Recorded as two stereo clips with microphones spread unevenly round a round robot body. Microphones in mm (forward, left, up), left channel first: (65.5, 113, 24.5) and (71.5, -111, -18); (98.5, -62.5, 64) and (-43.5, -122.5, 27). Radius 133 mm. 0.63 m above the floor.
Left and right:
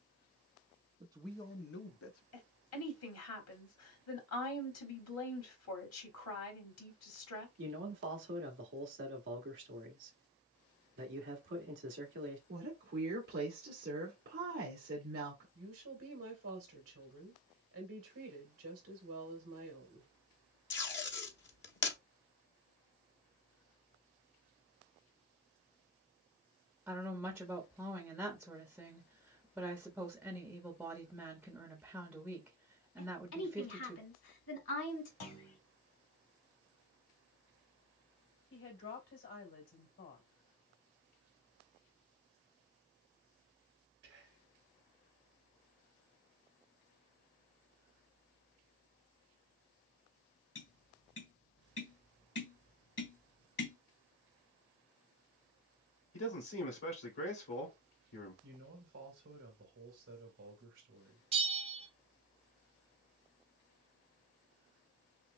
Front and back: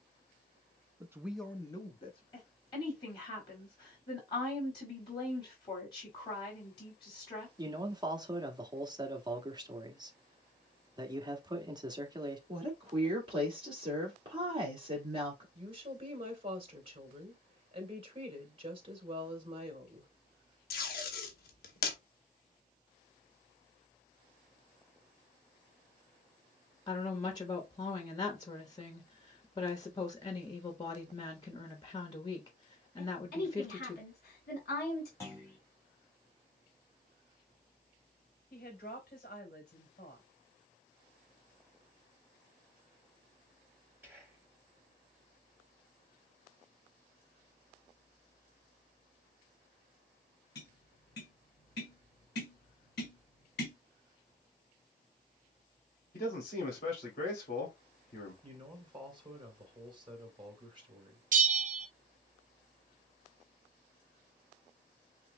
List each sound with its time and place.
1.0 s a man speaking: 120° right, 0.6 m; by 2.2 s 85° left, 1.0 m
2.3 s a woman speaking: 95° left, 1.9 m
7.6 s a man speaking: 105° right, 1.3 m
12.5 s a woman speaking: 115° right, 1.7 m
15.6 s a woman speaking: 110° right, 2.5 m
20.7 s tape being pulled: 50° left, 1.0 m
26.9 s a woman speaking: 35° right, 1.1 m
33.0 s a woman speaking: 60° left, 2.5 m
35.2 s a clunk: 100° left, 1.5 m
38.5 s a woman speaking: 75° left, 3 m
44.0 s whispering: 90° right, 2 m
50.5 s tapping: 55° left, 1.9 m
56.1 s a man speaking: 70° left, 2 m
58.4 s a man speaking: 110° right, 2.5 m
61.3 s a bell: 150° right, 0.7 m